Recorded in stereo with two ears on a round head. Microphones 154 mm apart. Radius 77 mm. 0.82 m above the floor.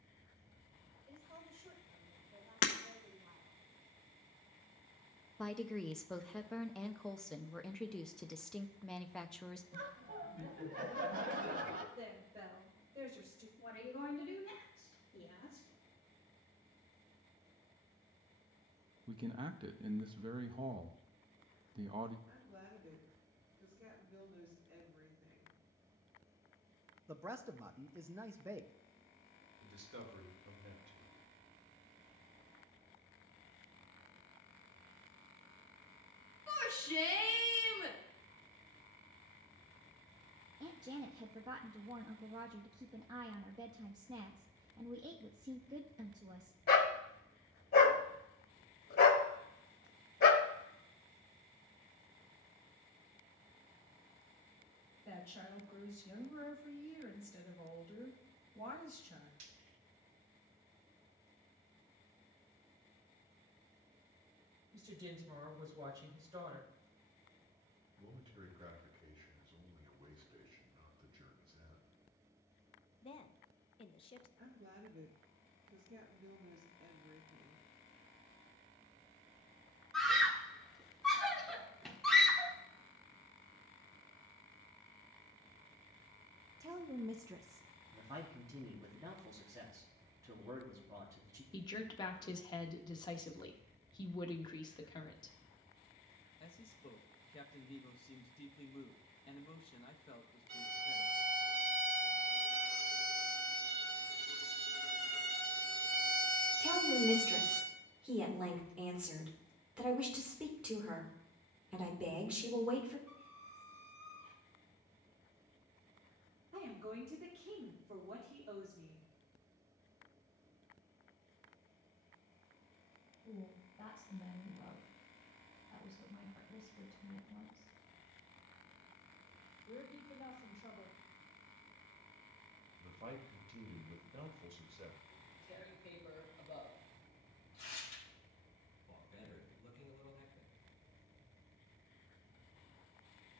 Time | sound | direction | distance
1.1 | a woman speaking | 20° right (ahead or behind) | 3.5 m
2.6 | breaking glass | 50° left (ahead or behind) | 1.0 m
5.4 | a woman speaking | 5° left (ahead or behind) | 0.6 m
9.7 | laughter | 50° right (ahead or behind) | 1.5 m
11.9 | a woman speaking | 20° right (ahead or behind) | 3.5 m
13.6 | a woman speaking | 35° left (ahead or behind) | 2 m
19.1 | a man speaking | 30° right (ahead or behind) | 0.6 m
22.3 | a woman speaking | 10° right (ahead or behind) | 2.5 m
27.1 | a man speaking | 15° right (ahead or behind) | 0.5 m
29.6 | a man speaking | 70° right (ahead or behind) | 1.7 m
36.5 | a shout | 15° left (ahead or behind) | 2.5 m
40.6 | a woman speaking | 25° right (ahead or behind) | 0.6 m
46.7 | a dog barking | 60° left (ahead or behind) | 1.3 m
55.0 | a woman speaking | 15° left (ahead or behind) | 3 m
59.4 | frying | 85° right | 1.5 m
64.7 | a woman speaking | 20° right (ahead or behind) | 3 m
68.0 | a man speaking | 30° right (ahead or behind) | 3 m
73.0 | a woman speaking | 30° left (ahead or behind) | 0.6 m
74.4 | a woman speaking | 55° right (ahead or behind) | 1.4 m
79.9 | a scream | centre (ahead or behind) | 1.7 m
86.6 | a woman speaking | 20° right (ahead or behind) | 0.6 m
87.9 | a man speaking | 20° right (ahead or behind) | 1.6 m
91.5 | a woman speaking | 25° left (ahead or behind) | 1.0 m
96.4 | a man speaking | 35° left (ahead or behind) | 0.9 m
100.5 | a violin | 35° right (ahead or behind) | 2.0 m
106.6 | a woman speaking | 5° right (ahead or behind) | 2.5 m
113.1 | a squeak | 10° right (ahead or behind) | 3 m
116.5 | a woman speaking | 35° right (ahead or behind) | 2.0 m
123.2 | a woman speaking | 10° left (ahead or behind) | 3.5 m
129.7 | a woman speaking | 45° left (ahead or behind) | 3 m
132.8 | a man speaking | 35° right (ahead or behind) | 1.3 m
135.1 | tearing paper | 40° left (ahead or behind) | 3 m
138.9 | a man speaking | 45° left (ahead or behind) | 3.5 m